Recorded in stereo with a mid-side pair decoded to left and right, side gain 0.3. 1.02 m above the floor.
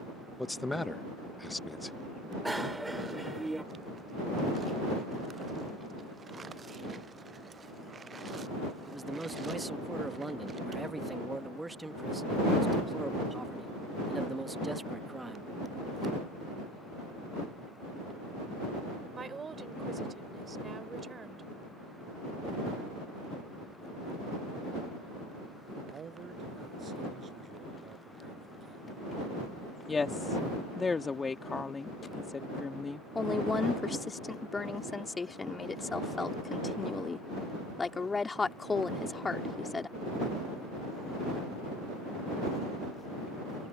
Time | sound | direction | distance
0.4 | a man speaking | 20° left | ?
2.5 | a bicycle bell | 15° right | ?
8.9 | a man speaking | 25° right | ?
19.1 | a woman speaking | 50° right | ?
25.9 | a man speaking | 65° right | ?
29.9 | a woman speaking | 45° left | ?
33.1 | a woman speaking | 45° left | ?